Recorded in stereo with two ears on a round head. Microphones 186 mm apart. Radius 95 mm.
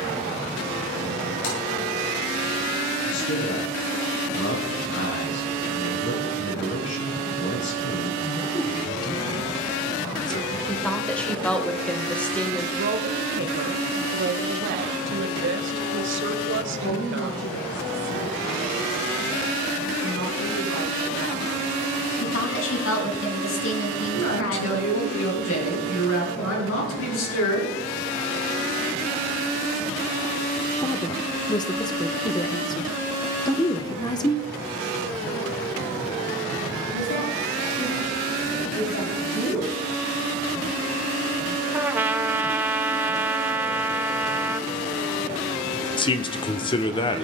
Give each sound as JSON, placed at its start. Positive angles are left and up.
{"t": 1.4, "sound": "a splash", "side_deg": 80, "distance_m": 8.0}
{"t": 3.0, "sound": "a man speaking", "side_deg": 55, "distance_m": 5.5}
{"t": 8.2, "sound": "a man speaking", "side_deg": 20, "distance_m": 1.5}
{"t": 10.7, "sound": "a woman speaking", "side_deg": 5, "distance_m": 1.4}
{"t": 12.8, "sound": "a woman speaking", "side_deg": -55, "distance_m": 1.8}
{"t": 15.1, "sound": "a woman speaking", "side_deg": -60, "distance_m": 1.6}
{"t": 16.8, "sound": "a woman speaking", "side_deg": 80, "distance_m": 5.5}
{"t": 22.2, "sound": "a woman speaking", "side_deg": 70, "distance_m": 3.0}
{"t": 24.0, "sound": "a man speaking", "side_deg": 70, "distance_m": 6.5}
{"t": 30.8, "sound": "a woman speaking", "side_deg": 20, "distance_m": 0.8}
{"t": 36.9, "sound": "a woman speaking", "side_deg": 60, "distance_m": 3.5}
{"t": 41.7, "sound": "a trumpet", "side_deg": -10, "distance_m": 0.5}
{"t": 46.0, "sound": "a man speaking", "side_deg": 25, "distance_m": 0.7}